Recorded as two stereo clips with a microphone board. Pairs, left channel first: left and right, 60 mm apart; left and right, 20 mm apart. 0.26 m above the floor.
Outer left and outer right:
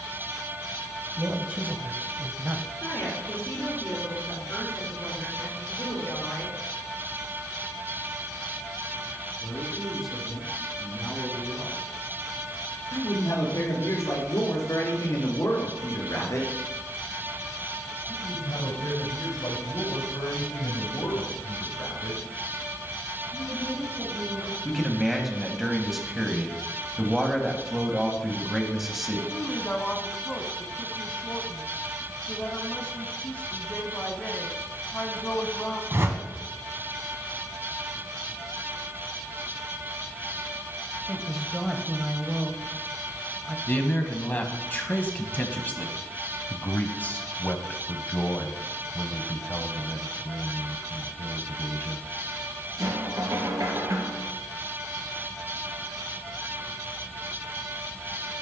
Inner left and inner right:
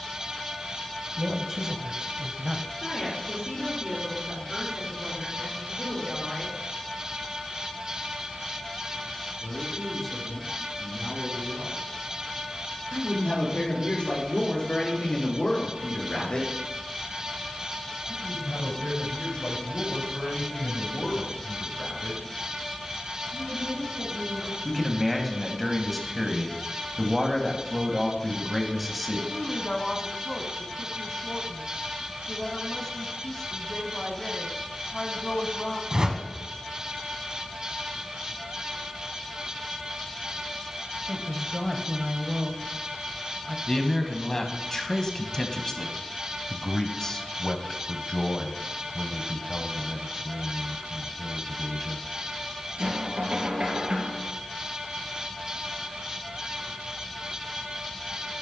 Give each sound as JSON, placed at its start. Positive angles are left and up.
{"t": 1.2, "sound": "a man speaking", "side_deg": -30, "distance_m": 1.1}
{"t": 2.8, "sound": "a woman speaking", "side_deg": 40, "distance_m": 4.0}
{"t": 9.4, "sound": "a man speaking", "side_deg": -5, "distance_m": 2.5}
{"t": 12.9, "sound": "a man speaking", "side_deg": 60, "distance_m": 4.0}
{"t": 18.1, "sound": "a man speaking", "side_deg": 75, "distance_m": 5.5}
{"t": 23.3, "sound": "a woman speaking", "side_deg": -40, "distance_m": 4.0}
{"t": 24.6, "sound": "a man speaking", "side_deg": -5, "distance_m": 1.6}
{"t": 29.3, "sound": "a woman speaking", "side_deg": 25, "distance_m": 1.8}
{"t": 35.9, "sound": "a whoosh", "side_deg": -45, "distance_m": 1.3}
{"t": 41.1, "sound": "a woman speaking", "side_deg": -5, "distance_m": 0.9}
{"t": 43.7, "sound": "a man speaking", "side_deg": 30, "distance_m": 1.5}
{"t": 46.5, "sound": "a man speaking", "side_deg": 30, "distance_m": 1.1}
{"t": 52.8, "sound": "knocking", "side_deg": -75, "distance_m": 3.0}